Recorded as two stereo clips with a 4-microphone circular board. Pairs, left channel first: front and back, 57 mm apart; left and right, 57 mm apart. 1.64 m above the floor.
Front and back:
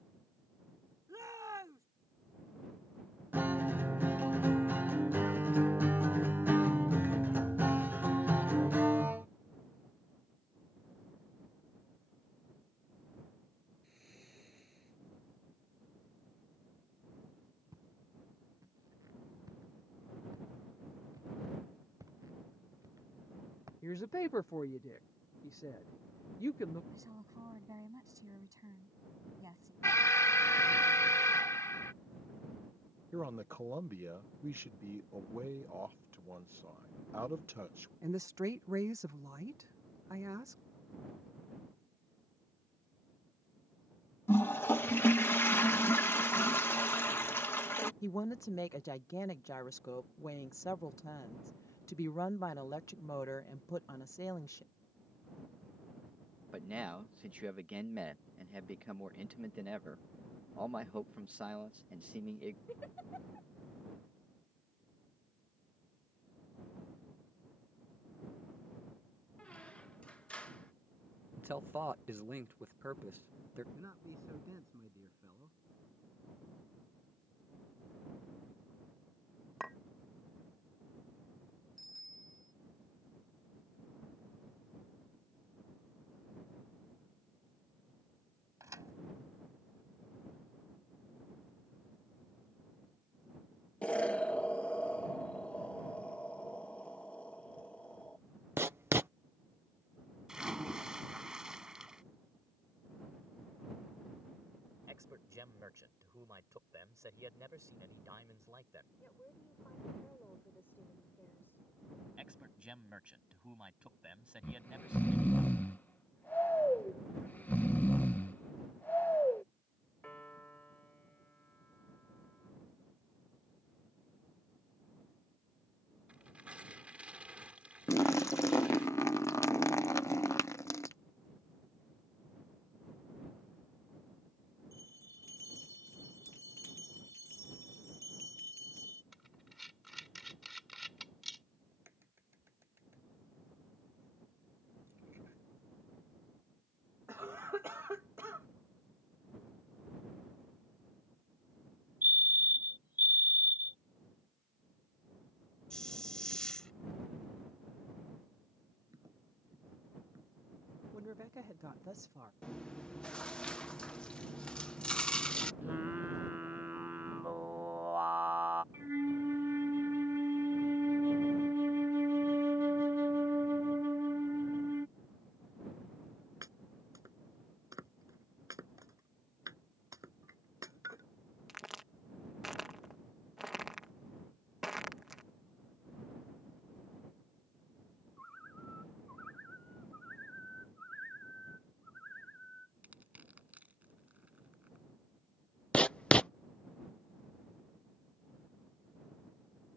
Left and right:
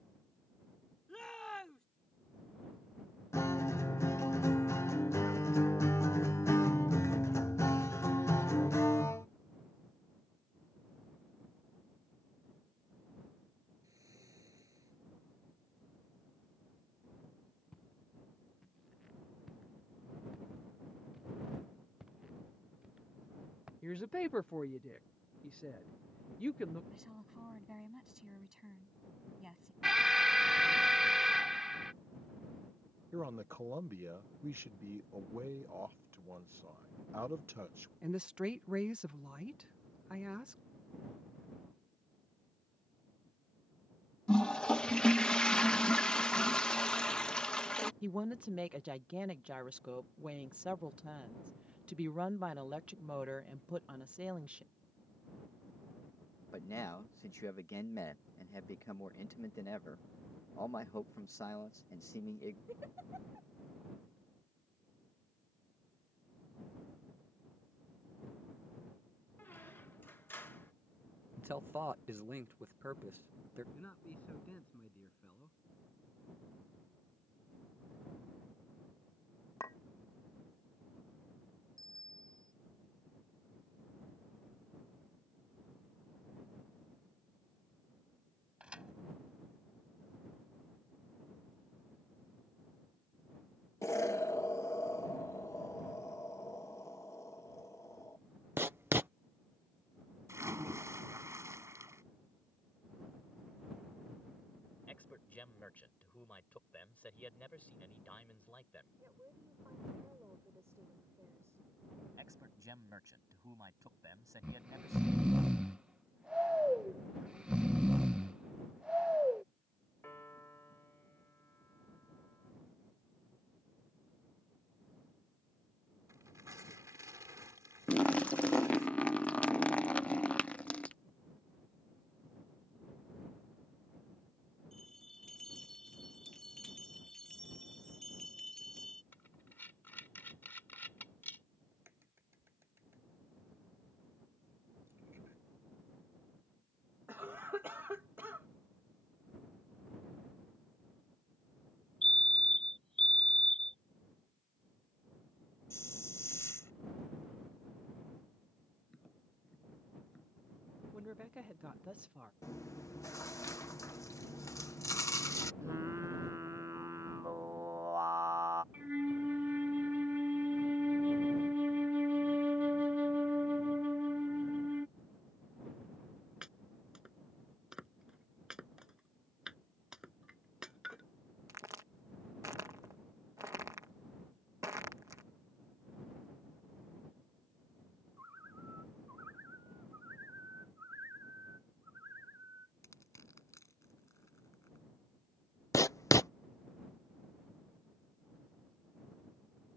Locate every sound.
1.1 s a shout: 165° left
3.3 s a guitar: 125° left
13.8 s snoring: 95° right
17.7 s footsteps: 170° left; by 23.7 s 165° right
23.8 s a woman speaking: 20° left
26.9 s a woman speaking: 170° right
29.8 s an alarm: 10° right
33.1 s a man speaking: 135° right
38.0 s a woman speaking: 165° right
44.3 s a toilet flushing: 20° left
48.0 s a woman speaking: 20° right
56.5 s a man speaking: 115° left
62.7 s a giggle: 55° right
69.4 s a squeak: 60° left
71.4 s a man speaking: 135° right
73.7 s a man speaking: 150° left
79.6 s a clink: 85° left
81.8 s a bicycle bell: 90° right
88.6 s a thud: 160° right
93.8 s an explosion: 65° left
98.6 s writing: 140° right
100.3 s a splash: 105° right
104.9 s a man speaking: 155° left
109.0 s a woman speaking: 55° right
112.2 s a man speaking: 110° right
114.4 s snoring: 30° right
120.0 s a piano: 55° left
126.1 s tearing paper: 115° right
127.9 s a splash: 25° left
134.7 s a bell: 10° left
139.1 s breathing: 85° left
141.7 s a crack: 135° right
147.1 s a cough: 140° right
152.0 s a fire alarm: 155° left
155.7 s a hiss: 75° left
158.9 s tapping: 170° left
160.9 s a woman speaking: 160° right
162.4 s chewing: 70° left
165.6 s singing: 125° right
168.7 s a flute: 145° right
176.4 s chopping: 170° right
181.5 s a crack: 100° right
188.2 s a bird: 70° right
192.8 s crushing: 115° left
195.7 s writing: 70° left